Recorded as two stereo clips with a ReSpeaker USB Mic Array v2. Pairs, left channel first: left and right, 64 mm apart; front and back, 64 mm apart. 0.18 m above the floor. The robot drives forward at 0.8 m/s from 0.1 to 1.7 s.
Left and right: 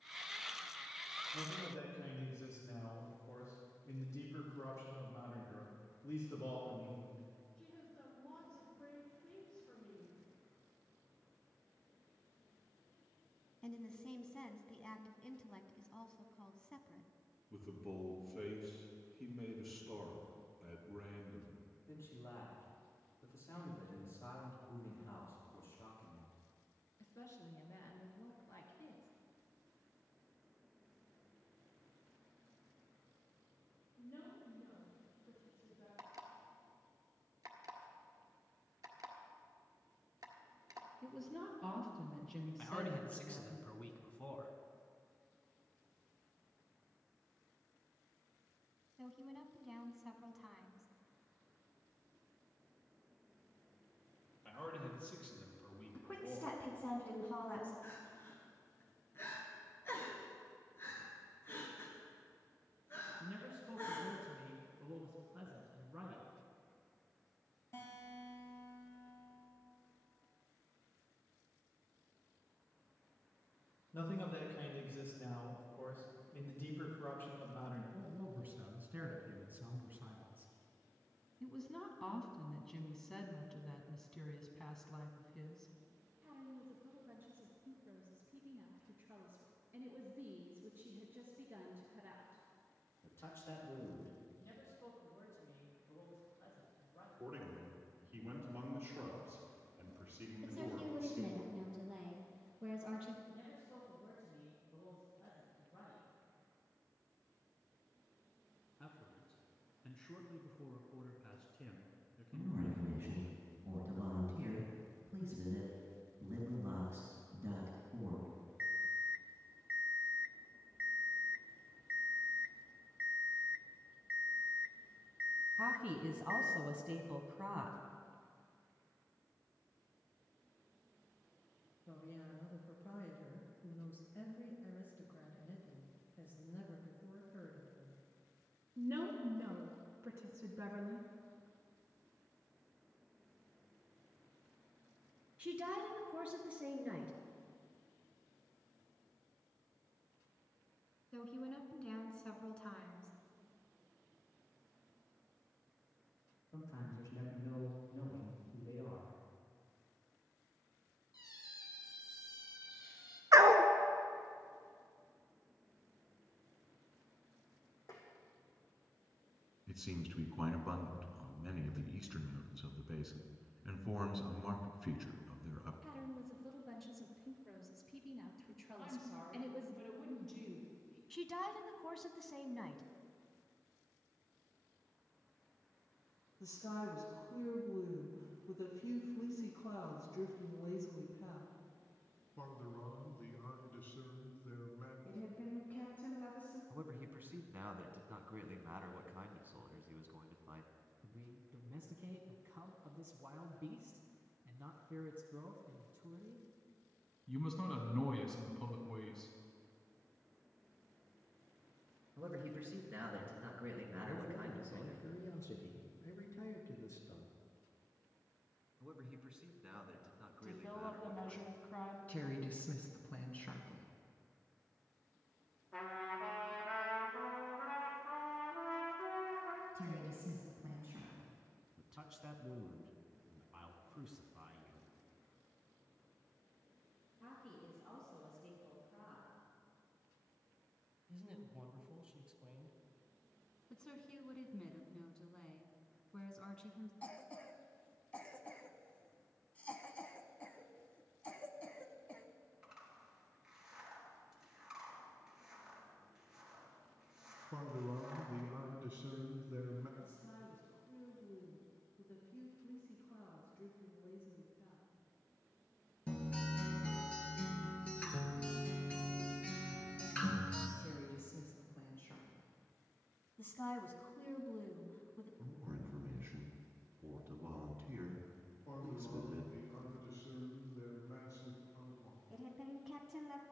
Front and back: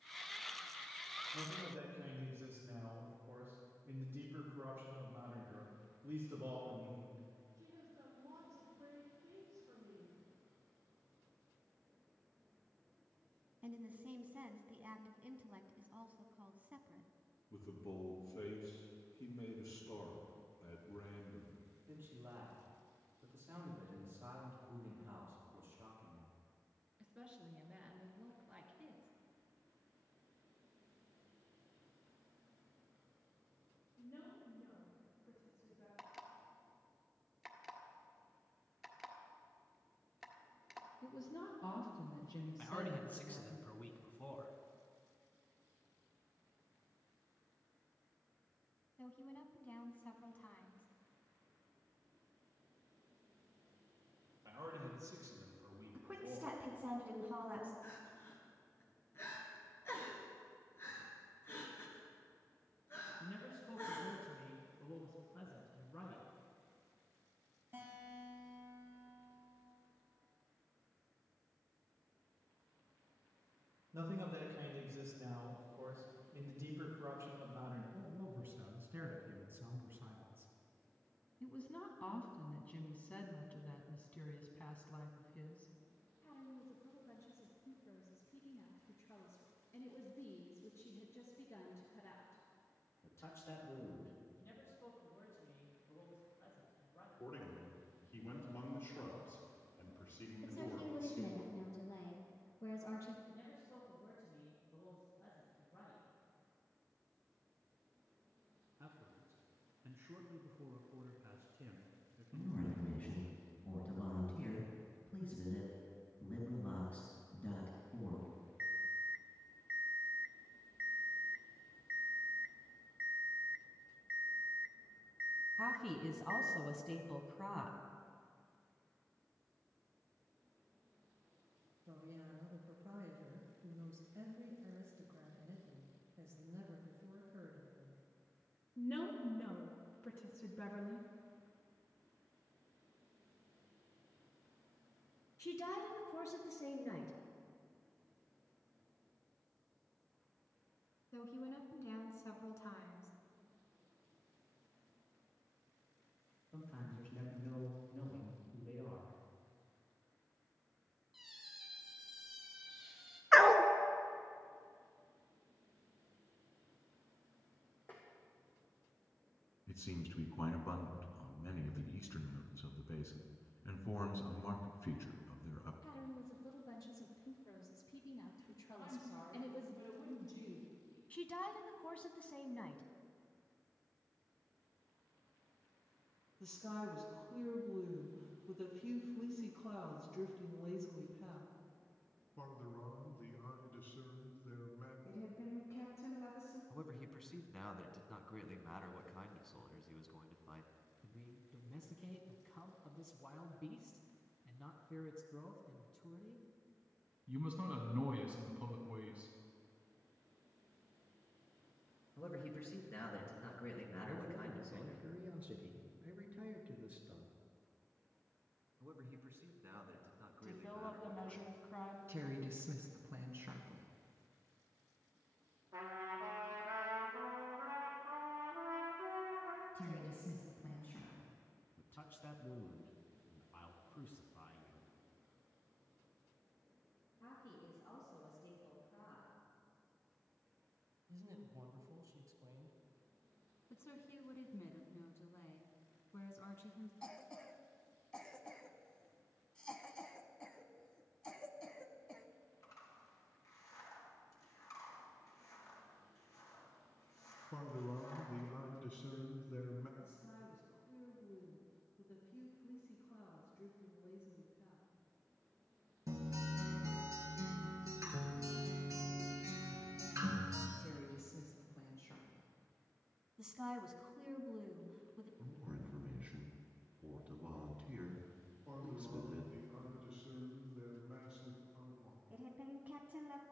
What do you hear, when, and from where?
1.3 s a man speaking: 125° left, 7 m
7.5 s a woman speaking: 160° left, 6.5 m
13.6 s a woman speaking: 150° left, 1.1 m
17.5 s a man speaking: straight ahead, 4 m
21.9 s a man speaking: 130° left, 6 m
27.0 s a woman speaking: 110° left, 3 m
34.0 s a woman speaking: 40° left, 6 m
36.0 s an alarm clock: 90° right, 1.6 m
41.0 s a woman speaking: 5° left, 3 m
42.6 s a man speaking: 40° left, 1.9 m
49.0 s a woman speaking: 10° right, 1.4 m
54.5 s a man speaking: 160° left, 4 m
55.9 s a woman speaking: 130° left, 2 m
57.8 s crying: 40° left, 2.5 m
63.2 s a man speaking: 30° right, 2.5 m
67.7 s a guitar: 130° left, 4.5 m
73.9 s a man speaking: 140° left, 5 m
77.9 s a man speaking: 140° right, 2.5 m
81.4 s a woman speaking: 15° left, 1.4 m
86.2 s a woman speaking: 40° right, 2.5 m
93.0 s a man speaking: 40° left, 5.5 m
94.4 s a man speaking: 45° left, 6 m
97.2 s a man speaking: 35° right, 4.5 m
100.4 s a woman speaking: 15° right, 4.5 m
103.3 s a man speaking: 40° left, 5 m
108.8 s a man speaking: 160° left, 1.5 m
112.3 s a man speaking: 55° right, 3.5 m
118.6 s an alarm clock: 140° right, 0.6 m
125.6 s a woman speaking: 85° right, 1.2 m
131.9 s a woman speaking: 140° left, 4 m
138.8 s a woman speaking: 50° right, 1.6 m
145.4 s a woman speaking: 25° right, 2.5 m
151.1 s a woman speaking: 20° left, 1.9 m
156.5 s a man speaking: 70° left, 5 m
161.1 s a squeak: 95° left, 2 m
163.3 s a dog barking: 90° right, 0.9 m
167.9 s tapping: 60° left, 3.5 m
169.7 s a man speaking: 10° right, 1.7 m
175.8 s a woman speaking: straight ahead, 2.5 m
178.8 s a woman speaking: 5° left, 3.5 m
181.1 s a woman speaking: 10° left, 1.0 m
186.4 s a woman speaking: 85° left, 4.5 m
192.4 s a man speaking: 40° left, 2 m
195.1 s a woman speaking: 30° left, 3.5 m
196.7 s a man speaking: 80° right, 1.2 m
201.0 s a man speaking: 70° right, 1.1 m
207.3 s a man speaking: 160° left, 1.5 m
212.2 s a man speaking: 35° right, 3 m
214.0 s a man speaking: 115° left, 2.5 m
218.8 s a man speaking: 160° right, 1.8 m
220.4 s a woman speaking: 40° left, 1.7 m
222.1 s a woman speaking: 145° left, 2.5 m
225.7 s a trumpet: 160° left, 5 m
229.7 s a woman speaking: 50° right, 3.5 m
231.8 s a man speaking: 20° right, 1.2 m
237.2 s a woman speaking: 10° left, 4.5 m
241.1 s a man speaking: 165° right, 2.5 m
243.7 s a woman speaking: 20° left, 1.4 m
247.0 s a cough: 55° left, 1.1 m
252.6 s a zipper: 10° right, 4 m
257.5 s a man speaking: 45° right, 1.6 m
260.0 s a woman speaking: 40° left, 3 m
266.1 s a guitar: 160° left, 2 m
270.8 s a woman speaking: 40° left, 5 m
273.4 s a woman speaking: 110° left, 1.5 m
275.4 s a man speaking: 125° right, 1.9 m
278.6 s a man speaking: 105° left, 5.5 m
282.3 s a woman speaking: 170° right, 1.3 m